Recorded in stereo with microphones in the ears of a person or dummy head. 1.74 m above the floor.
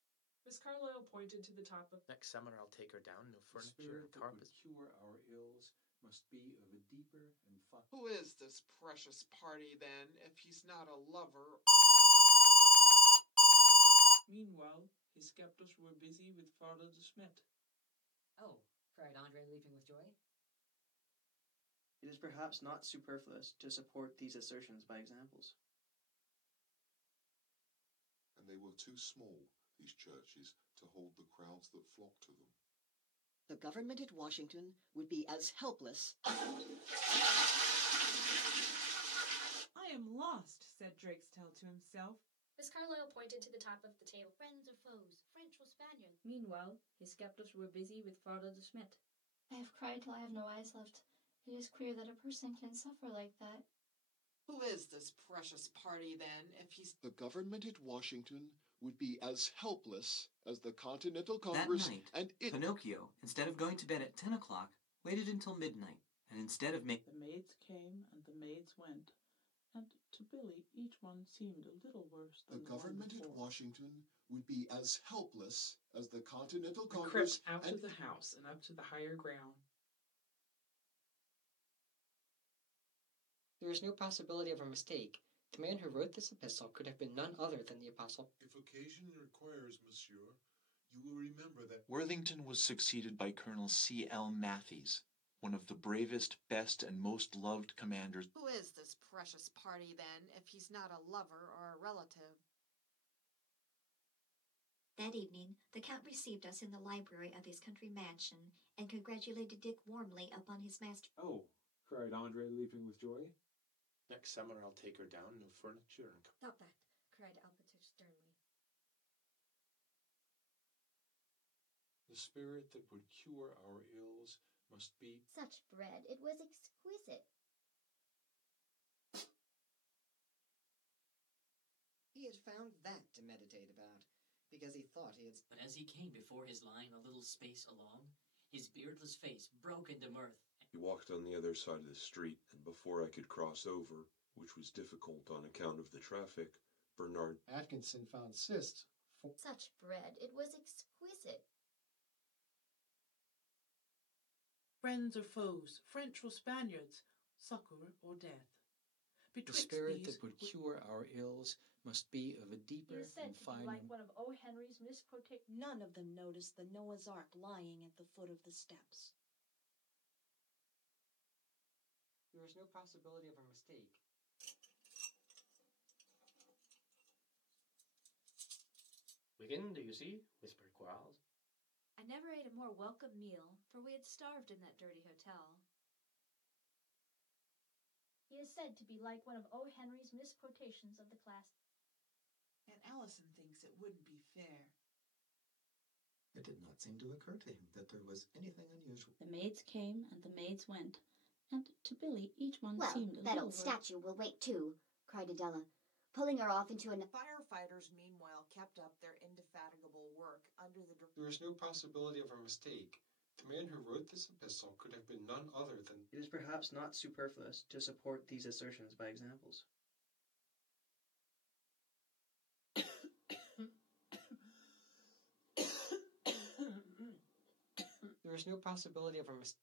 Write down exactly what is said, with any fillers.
Miss Carlyle pointed to the top of... Next summer I'll take her down. No furniture and carpet. The spirit that would cure our ills must be of a deeper and fun... Who is this precious party, then, if he's not a lover? Meanwhile, his captors were busy with Father de Smet. Oh, cried Andre, leaping with joy. It is perhaps not superfluous to support these assertions by examples. And they were too small, these churches, to hold the crowds that flocked to them. The government at Washington would be as helpless... I am lost, said Drakestail to himself. Miss Carlyle pointed to the top of the table. Friends or foes, French or Spaniard? Meanwhile, his captors were busy with Father de Smet. I have cried till I have no eyes left. It is queer that a person can suffer like that. Who is this precious party, then, if he's... The government at Washington would be as helpless as the Continental Congress... That night, and it... Pinocchio, instead of going to bed at ten o'clock, waited until midnight, and instead of making... The maids came and the maids went, and to Billy each one seemed a little worse than the, the government at Washington would be as helpless as the Continental Congress... They crept out and... of the house and up to the higher ground. There is no possibility of a mistake. The man who wrote this epistle could have been none other than the Apostle. If occasion requires, monsieur, you will remember that Worthington was succeeded by Colonel C L Matthews, one of the bravest, best, and most loved commanders. Who is this precious party, then, if he's not a lover or a relative? That evening, the Count received us in the library of his country mansion and congratulated Dick warmly upon his master. Oh, cried Andre, leaping with joy. Next summer I'll take her down, no furniture and... Stop that, cried Alpátych sternly. The spirit that would cure our ills must be... Such bread, it was exquisite. He had found that to meditate about, because he thought he had... But as he came before his line a little space along, his beardless face broke into mirth. He walked on the other side of the street, and before I could cross over, which was difficult on account of the traffic, Bernard Atkinson found cysts for... Such bread, it was exquisite. Friends or foes, French or Spaniards, succour or death. Betwixt the spirit these, that would cure our ills must be of a deeper and finer... Said like one of O. Henry's misquotations. None of them noticed the Noah's Ark lying at the foot of the steps. There is no possibility of a mistake. Wigan, do you see? Whispered Quarles. I never ate a more welcome meal, for we had starved in that dirty hotel. He is said to be like one of O. Henry's misquotations of the class. And Allison thinks it wouldn't be fair. It did not seem to occur to him that there was anything unusual. The maids came and the maids went. And to Billy, each one well, seemed a that old statue will wait too, cried Adela, pulling her off into an... Firefighters, meanwhile, kept up their indefatigable work under the... There is no possibility of a mistake. The man who wrote this epistle could have been none other than... It is perhaps not superfluous to support these assertions by examples. There is no possibility of a mistake.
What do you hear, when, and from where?
0.5 s a woman speaking: 40° right (ahead or behind), 1.8 m
2.1 s a man speaking: 80° left, 0.5 m
3.5 s a man speaking: 15° right (ahead or behind), 1.0 m
7.9 s a woman speaking: 5° left (ahead or behind), 0.9 m
11.7 s an alarm: centre (ahead or behind), 0.8 m
14.3 s a woman speaking: 50° right (ahead or behind), 1.6 m
18.4 s a man speaking: 80° right, 1.3 m
22.0 s a man speaking: 15° right (ahead or behind), 1.0 m
28.4 s a man speaking: 20° right (ahead or behind), 1.2 m
33.5 s a man speaking: 5° right (ahead or behind), 0.6 m
36.2 s a toilet flushing: 35° right (ahead or behind), 1.0 m
39.8 s a woman speaking: 55° right (ahead or behind), 0.6 m
42.6 s a woman speaking: 55° right (ahead or behind), 1.8 m
44.4 s a woman speaking: 55° right (ahead or behind), 1.8 m
46.2 s a woman speaking: 45° right (ahead or behind), 0.8 m
49.5 s a woman speaking: 30° right (ahead or behind), 1.5 m
54.5 s a woman speaking: 35° right (ahead or behind), 1.3 m
57.0 s a man speaking: centre (ahead or behind), 0.5 m
61.5 s a man speaking: 60° left (ahead or behind), 0.8 m
67.1 s a woman speaking: 20° left (ahead or behind), 0.6 m
72.5 s a man speaking: 75° right (ahead or behind), 1.1 m
76.9 s a woman speaking: 25° left (ahead or behind), 1.0 m
83.6 s a man speaking: 30° right (ahead or behind), 0.8 m
88.4 s a man speaking: 65° right (ahead or behind), 1.8 m
91.9 s a man speaking: 10° left (ahead or behind), 0.6 m
98.3 s a woman speaking: 65° right (ahead or behind), 0.5 m
105.0 s a woman speaking: centre (ahead or behind), 1.1 m
111.2 s a man speaking: 20° left (ahead or behind), 0.9 m
114.1 s a man speaking: 40° right (ahead or behind), 1.2 m
116.4 s a woman speaking: 65° right (ahead or behind), 1.2 m
122.1 s a man speaking: 5° left (ahead or behind), 1.2 m
125.3 s a woman speaking: 40° right (ahead or behind), 0.6 m
129.1 s a snare drum: 60° right (ahead or behind), 1.2 m
132.2 s a man speaking: 40° right (ahead or behind), 1.0 m
135.5 s a man speaking: 75° right (ahead or behind), 1.6 m
140.7 s a man speaking: 60° left (ahead or behind), 0.5 m
147.5 s a man speaking: 30° right (ahead or behind), 1.5 m
149.4 s a woman speaking: 65° right (ahead or behind), 1.0 m
154.8 s a woman speaking: 45° left (ahead or behind), 0.7 m
159.5 s a man speaking: 55° right (ahead or behind), 0.6 m
162.9 s a woman speaking: 5° right (ahead or behind), 1.2 m
165.5 s a woman speaking: 5° right (ahead or behind), 1.4 m
172.3 s a man speaking: 20° right (ahead or behind), 1.1 m
174.4 s cutlery clinking: 55° right (ahead or behind), 1.8 m
179.4 s a man speaking: 15° left (ahead or behind), 1.3 m
182.0 s a woman speaking: 75° right (ahead or behind), 1.1 m
188.3 s a woman speaking: 15° left (ahead or behind), 1.1 m
192.7 s a woman speaking: 65° right (ahead or behind), 1.5 m
196.3 s a man speaking: 60° right (ahead or behind), 2 m
199.2 s a woman speaking: 35° right (ahead or behind), 0.8 m
202.8 s a woman speaking: 40° right (ahead or behind), 1.0 m
207.1 s a woman speaking: 50° right (ahead or behind), 0.9 m
211.2 s a man speaking: 65° right (ahead or behind), 1.7 m
216.1 s a man speaking: 15° left (ahead or behind), 1.4 m
222.8 s a cough: 20° left (ahead or behind), 0.6 m
228.2 s a man speaking: 35° right (ahead or behind), 0.6 m